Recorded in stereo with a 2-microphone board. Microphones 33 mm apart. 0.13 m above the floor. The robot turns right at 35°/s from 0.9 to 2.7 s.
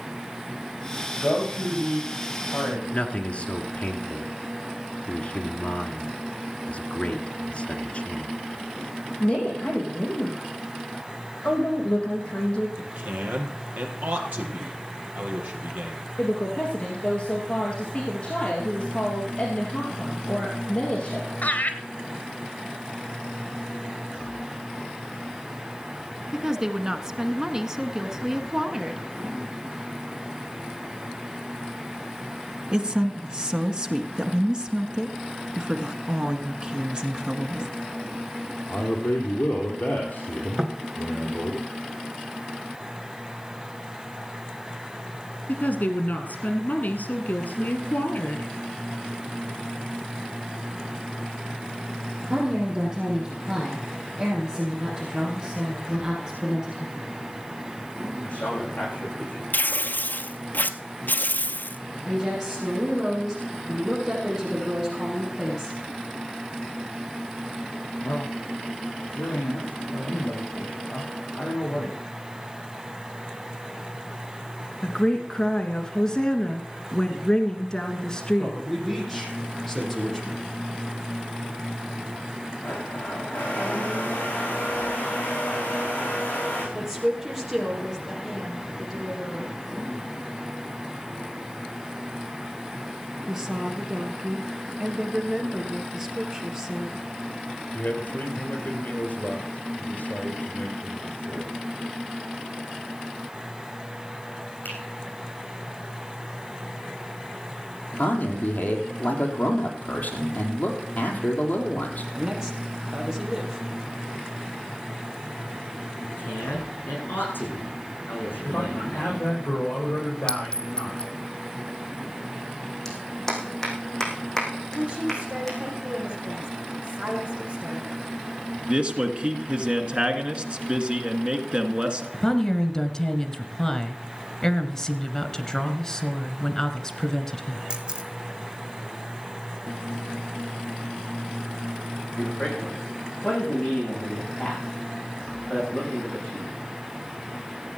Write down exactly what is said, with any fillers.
Go to the heart. Nothing is so painful to the human mind as a great and sudden change. Nay, I agree. Oh, don't look unkindly. It can and ought to be, Alyosha began. Biblical precedent goes so far as to speak of a child who is called Edmund Hopkins or Melishah. Ah! Because they would not spend money so guiltily acquired. It sounded so sweet that when you smelt it, you forgot all your cares and troubles. I'm afraid you will at that, Stephen, when I'm old. Because they would not spend money so guiltily acquired. On hearing D'Artagnan's reply, Aaron seemed about to draw his sword when Alex prevented him. Shall attack your people. Ajax slowly rose and looked up into the girl's calm face. Well, really, well, anybody, I don't know what it is. A great cry of Hosanna went ringing down the street. Probably Beach, said Sir Richmond. But swifter still was the hand of the deliverer. He saw the donkey, and they remembered what the scripture said. We had three more good meals left, and decided to make them before. Anya behaved like a grown-up person and looked after the little ones. Next, how does he live? Can and ought to. If I could have that girl, I would rather die than not. This would keep his antagonists busy and make them less... Upon hearing D'Artagnan's reply, Aramis seemed about to draw his sword when Alex prevented him. What is the meaning of the attack? But of looking at the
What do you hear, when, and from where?
1.2 s a man speaking: 60° left, 5.5 m; by 2.8 s 110° left, 5.5 m
2.9 s a man speaking: 40° left (ahead or behind), 1.6 m
9.2 s a woman speaking: 30° left (ahead or behind), 5 m
12.8 s a man speaking: 55° right (ahead or behind), 3 m
16.2 s a woman speaking: 35° left (ahead or behind), 3 m
21.4 s laughter: 50° left (ahead or behind), 2.5 m
26.3 s a woman speaking: 15° right (ahead or behind), 1.1 m
32.7 s a woman speaking: 30° right (ahead or behind), 1.2 m
38.7 s a man speaking: 60° left (ahead or behind), 2.5 m
40.6 s knocking: 10° right (ahead or behind), 1.3 m
45.5 s a woman speaking: 60° left (ahead or behind), 2 m
52.2 s a woman speaking: 20° right (ahead or behind), 4.5 m
58.2 s a man speaking: 40° left (ahead or behind), 8 m
59.5 s tearing paper: 70° left (ahead or behind), 1.0 m
62.0 s a woman speaking: 15° right (ahead or behind), 5.5 m
68.0 s a man speaking: 70° left (ahead or behind), 8.5 m
74.8 s a woman speaking: 20° left (ahead or behind), 1.5 m
78.4 s a man speaking: centre (ahead or behind), 5.5 m
82.6 s a blender: 50° left (ahead or behind), 6 m
86.8 s a woman speaking: 15° right (ahead or behind), 4.5 m
93.3 s a woman speaking: 15° right (ahead or behind), 2 m
97.7 s a man speaking: 55° left (ahead or behind), 3.5 m
104.7 s a finger snap: 65° left (ahead or behind), 5 m
108.0 s a man speaking: 55° left (ahead or behind), 3.5 m
112.1 s a man speaking: 20° right (ahead or behind), 3.5 m
116.0 s a man speaking: 70° left (ahead or behind), 7.5 m
118.4 s a man speaking: 60° left (ahead or behind), 7.5 m
120.3 s a clink: 30° left (ahead or behind), 1.1 m
122.8 s a clap: 10° left (ahead or behind), 4.5 m
124.7 s a woman speaking: 40° right (ahead or behind), 5.5 m
128.7 s a man speaking: 35° right (ahead or behind), 1.7 m
132.1 s a woman speaking: 15° left (ahead or behind), 1.4 m
137.7 s a camera shutter: 30° right (ahead or behind), 1.3 m
142.2 s a man speaking: 25° left (ahead or behind), 9.5 m